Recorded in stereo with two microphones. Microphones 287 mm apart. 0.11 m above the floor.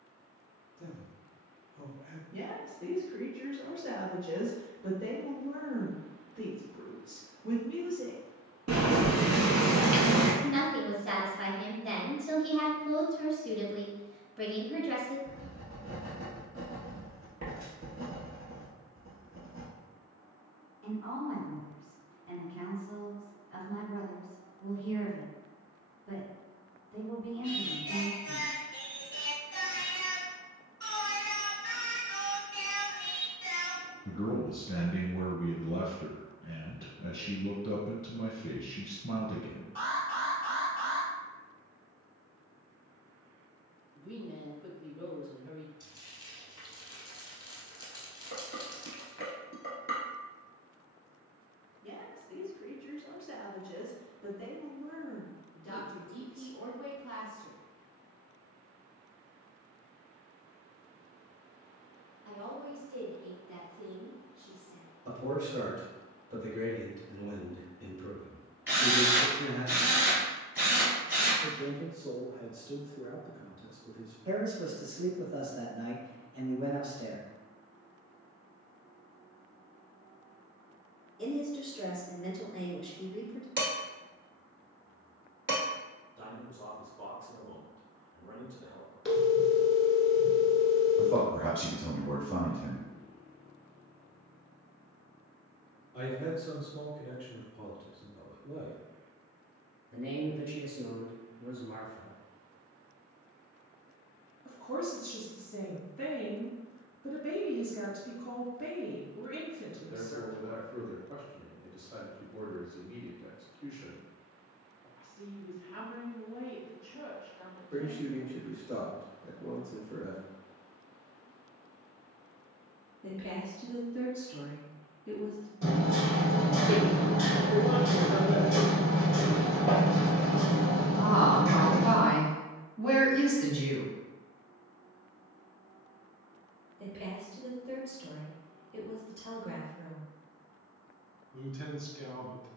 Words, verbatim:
Oh, and Yes, these creatures are savages, but they will learn, these brutes, with music. And nothing would satisfy him then till he had clothed her suitably, bringing her dresses and all my brothers, and the councils of my brothers will hear of it. But they will be impudent against me. The girl was standing where we had left her, and as she looked up into my face, she smiled again. The Green Man quickly rose and hurried. Yes, these creatures are savages, but they will learn. Doctor D P Ordway plaster. I always did hate that thing, she said. A poor start, but the gradient and wind improving. We did six and a half miles. The gentle soul had stood throughout the contest with his... Harris was to sleep with us that night, and we went upstairs. In his distress and mental anguish, he reproduced... Diamond was off his box in a moment and running to the help. I thought perhaps you could tell me where to find him. I have had some small connection with politics and public life. The name that she assumed was Martha. Of course it's just the same thing, but a baby has got to be called babe or infant or Therefore, something. Without further questioning, they decided to order his immediate execution. I see he was hammering away at the church down at Spring shooting should be stopped at once and forever. They passed to the third story. It was... You're watching it right there. Ah, by the by, where is the Jew? They passed to the third story. It was the telegraph room. Lieutenant Scalbert,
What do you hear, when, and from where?
0.8 s a man speaking: 10° right (ahead or behind), 1.8 m
2.3 s a woman speaking: 30° right (ahead or behind), 1.5 m
8.7 s boiling: 70° right (ahead or behind), 0.7 m
10.4 s a woman speaking: centre (ahead or behind), 1.1 m
15.3 s writing: 65° right (ahead or behind), 0.9 m
20.8 s a woman speaking: 45° right (ahead or behind), 1.8 m
27.4 s singing: 5° left (ahead or behind), 1.4 m
34.0 s a man speaking: 30° left (ahead or behind), 1.3 m
39.8 s an alarm: 35° right (ahead or behind), 2.0 m
44.0 s a woman speaking: 5° right (ahead or behind), 1.2 m
45.8 s frying: 55° left (ahead or behind), 0.8 m
48.3 s dishes clattering: 30° right (ahead or behind), 0.9 m
51.8 s a woman speaking: 5° right (ahead or behind), 1.3 m
55.5 s a woman speaking: 5° left (ahead or behind), 1.5 m
62.2 s a woman speaking: 5° right (ahead or behind), 1.1 m
65.0 s a man speaking: 30° right (ahead or behind), 1.5 m
68.7 s a drill: 5° right (ahead or behind), 1.6 m
71.4 s a man speaking: 30° right (ahead or behind), 1.3 m
74.2 s a man speaking: 15° right (ahead or behind), 1.2 m
81.2 s a woman speaking: 5° left (ahead or behind), 1.7 m
83.6 s dishes clattering: 40° right (ahead or behind), 1.4 m
86.2 s a man speaking: 15° right (ahead or behind), 1.5 m
89.0 s a phone ringing: centre (ahead or behind), 1.1 m
91.0 s a man speaking: 35° right (ahead or behind), 1.6 m
95.9 s a man speaking: 35° right (ahead or behind), 1.7 m
99.9 s a man speaking: 30° right (ahead or behind), 1.8 m
104.5 s a woman speaking: 5° left (ahead or behind), 1.2 m
109.9 s a man speaking: 15° right (ahead or behind), 1.2 m
115.0 s a woman speaking: 10° left (ahead or behind), 1.1 m
117.7 s a man speaking: 30° right (ahead or behind), 1.3 m
123.0 s a woman speaking: 10° left (ahead or behind), 1.3 m
125.6 s hammering: 45° right (ahead or behind), 1.3 m
131.0 s a woman speaking: centre (ahead or behind), 1.2 m
136.8 s a woman speaking: 25° right (ahead or behind), 1.8 m
141.3 s a man speaking: centre (ahead or behind), 1.1 m